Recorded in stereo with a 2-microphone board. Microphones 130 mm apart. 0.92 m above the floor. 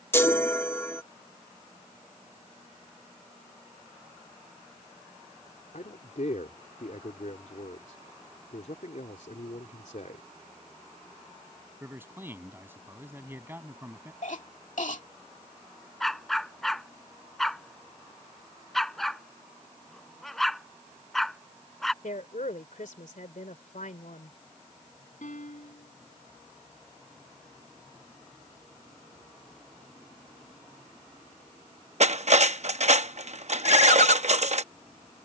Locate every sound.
0.1 s a chime: 20° left (ahead or behind)
5.7 s a man speaking: 75° left (ahead or behind)
11.8 s a man speaking: 15° right (ahead or behind)
14.2 s a cough: 75° left (ahead or behind)
16.0 s a dog barking: 5° left (ahead or behind)
22.0 s a woman speaking: 85° left
25.2 s a piano: 80° left
32.0 s cutlery clinking: 60° right (ahead or behind)
33.6 s a ringtone: 60° left (ahead or behind)